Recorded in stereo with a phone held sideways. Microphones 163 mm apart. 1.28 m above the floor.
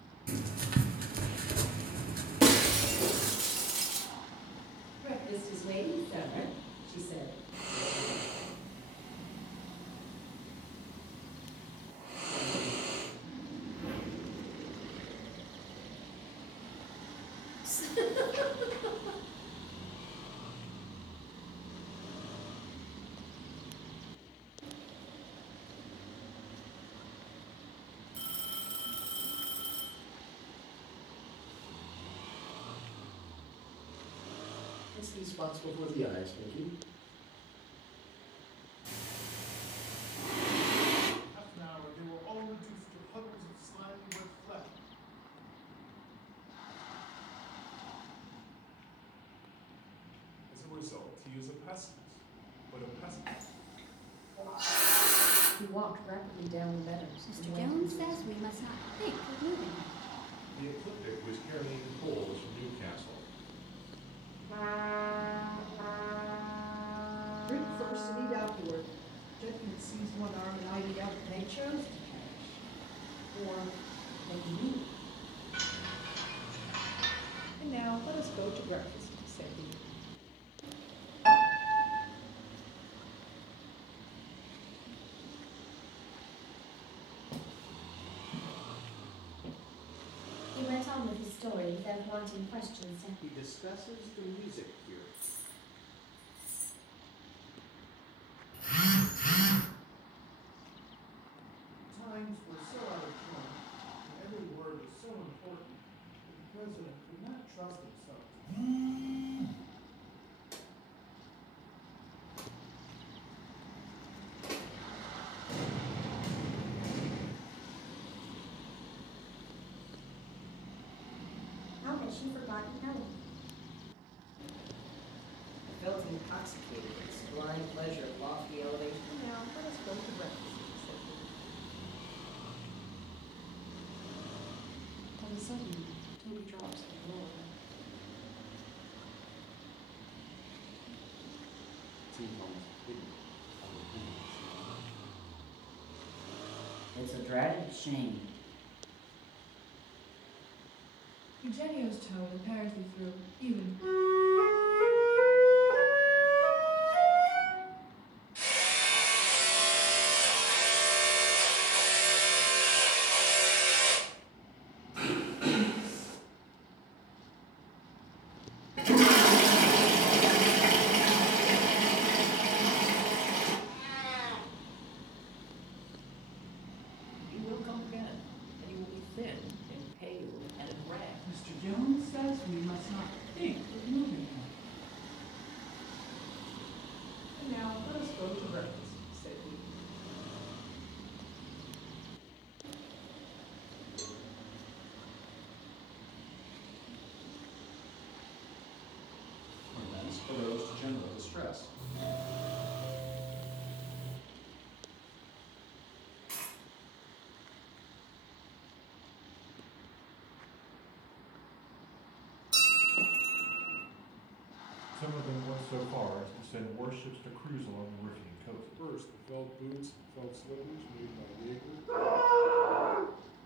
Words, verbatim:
Breakfast is waiting, sir, she said. It's these spots before the eyes, Mickey. Half an hour, they were all reduced to puddles of slimy wet flesh. As a result, he is a pessimist, but a pessimist. He walked rapidly down the meadows. Mister Jones says we must not think of moving. The ecliptic was carrying coals from Newcastle. Drink first and eat afterward. Jenkins seized one arm and eyed it out, and they chose to perish. Or they knew. And now let us go to breakfast, said he. He went on with his story without wanting questions. He discusses the music here. Times were so out of tune, and every word was so important, that the president could not trust himself. How had she forgotten Helen? I felt intoxicated with sublime pleasure of lofty elevation. Now, let us go to breakfast, said he. All of a sudden, Toby drops to the floor. It's a dreaded shame. Eugenio's tone apparently through even. Jones says we must not think of moving him. And now let us go to breakfast, said he. Cornelius arose to general distress. Some of them went so far as to send warships to cruise along the Riffian coast. First, the felt boots and felt slippers made by Jaeger.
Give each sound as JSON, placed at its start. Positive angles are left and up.
{"t": 0.3, "sound": "writing", "side_deg": -60, "distance_m": 0.5}
{"t": 2.4, "sound": "breaking glass", "side_deg": 0, "distance_m": 0.8}
{"t": 5.0, "sound": "a woman speaking", "side_deg": 30, "distance_m": 1.8}
{"t": 7.5, "sound": "snoring", "side_deg": -10, "distance_m": 1.5}
{"t": 13.2, "sound": "a whoosh", "side_deg": -10, "distance_m": 0.7}
{"t": 17.6, "sound": "a giggle", "side_deg": 50, "distance_m": 0.9}
{"t": 28.1, "sound": "a phone ringing", "side_deg": -35, "distance_m": 0.7}
{"t": 34.9, "sound": "a man speaking", "side_deg": 30, "distance_m": 1.6}
{"t": 38.9, "sound": "breathing", "side_deg": 30, "distance_m": 1.2}
{"t": 41.2, "sound": "a man speaking", "side_deg": 30, "distance_m": 2.0}
{"t": 44.1, "sound": "a finger snap", "side_deg": 70, "distance_m": 0.7}
{"t": 50.5, "sound": "a man speaking", "side_deg": 10, "distance_m": 1.0}
{"t": 53.3, "sound": "a running tap", "side_deg": -5, "distance_m": 1.5}
{"t": 55.6, "sound": "a woman speaking", "side_deg": 20, "distance_m": 0.8}
{"t": 57.3, "sound": "a woman speaking", "side_deg": -55, "distance_m": 0.6}
{"t": 60.5, "sound": "a man speaking", "side_deg": 10, "distance_m": 2.0}
{"t": 64.5, "sound": "a trumpet", "side_deg": 25, "distance_m": 1.8}
{"t": 67.5, "sound": "a woman speaking", "side_deg": 5, "distance_m": 2.5}
{"t": 71.2, "sound": "a woman speaking", "side_deg": 10, "distance_m": 1.3}
{"t": 75.5, "sound": "a chime", "side_deg": -15, "distance_m": 1.3}
{"t": 77.6, "sound": "a woman speaking", "side_deg": 40, "distance_m": 0.6}
{"t": 81.2, "sound": "a piano", "side_deg": -50, "distance_m": 0.8}
{"t": 87.3, "sound": "footsteps", "side_deg": 25, "distance_m": 1.5}
{"t": 90.5, "sound": "a woman speaking", "side_deg": 30, "distance_m": 2.5}
{"t": 93.2, "sound": "a man speaking", "side_deg": 80, "distance_m": 0.5}
{"t": 95.1, "sound": "keys jangling", "side_deg": 40, "distance_m": 1.8}
{"t": 98.5, "sound": "a phone buzzing", "side_deg": 55, "distance_m": 0.5}
{"t": 101.8, "sound": "a man speaking", "side_deg": 45, "distance_m": 1.4}
{"t": 108.5, "sound": "a phone buzzing", "side_deg": 35, "distance_m": 2.5}
{"t": 110.5, "sound": "a drawer", "side_deg": 20, "distance_m": 1.6}
{"t": 115.5, "sound": "an explosion", "side_deg": 60, "distance_m": 1.2}
{"t": 121.8, "sound": "a woman speaking", "side_deg": 30, "distance_m": 1.9}
{"t": 125.7, "sound": "a man speaking", "side_deg": 40, "distance_m": 1.9}
{"t": 129.1, "sound": "a woman speaking", "side_deg": 30, "distance_m": 0.5}
{"t": 135.2, "sound": "a woman speaking", "side_deg": -5, "distance_m": 0.9}
{"t": 142.1, "sound": "a man speaking", "side_deg": 45, "distance_m": 0.8}
{"t": 146.9, "sound": "a man speaking", "side_deg": -65, "distance_m": 1.2}
{"t": 151.4, "sound": "a woman speaking", "side_deg": 30, "distance_m": 2.0}
{"t": 153.8, "sound": "a flute", "side_deg": -5, "distance_m": 1.3}
{"t": 158.3, "sound": "hammering", "side_deg": 10, "distance_m": 1.2}
{"t": 164.9, "sound": "throat clearing", "side_deg": -5, "distance_m": 1.6}
{"t": 168.8, "sound": "a toilet flushing", "side_deg": -50, "distance_m": 0.9}
{"t": 173.7, "sound": "a cat meowing", "side_deg": 25, "distance_m": 1.2}
{"t": 177.3, "sound": "a man speaking", "side_deg": -50, "distance_m": 0.9}
{"t": 181.2, "sound": "a woman speaking", "side_deg": 5, "distance_m": 2.0}
{"t": 187.4, "sound": "a woman speaking", "side_deg": 20, "distance_m": 2.5}
{"t": 194.0, "sound": "a cowbell", "side_deg": 0, "distance_m": 0.7}
{"t": 199.7, "sound": "a man speaking", "side_deg": 30, "distance_m": 2.0}
{"t": 201.8, "sound": "a doorbell", "side_deg": 30, "distance_m": 0.8}
{"t": 206.3, "sound": "a dropped coin", "side_deg": 5, "distance_m": 1.4}
{"t": 212.5, "sound": "a bell", "side_deg": -25, "distance_m": 1.1}
{"t": 214.9, "sound": "a man speaking", "side_deg": -45, "distance_m": 0.9}
{"t": 218.8, "sound": "a man speaking", "side_deg": 45, "distance_m": 0.7}
{"t": 221.9, "sound": "a scream", "side_deg": 25, "distance_m": 2.5}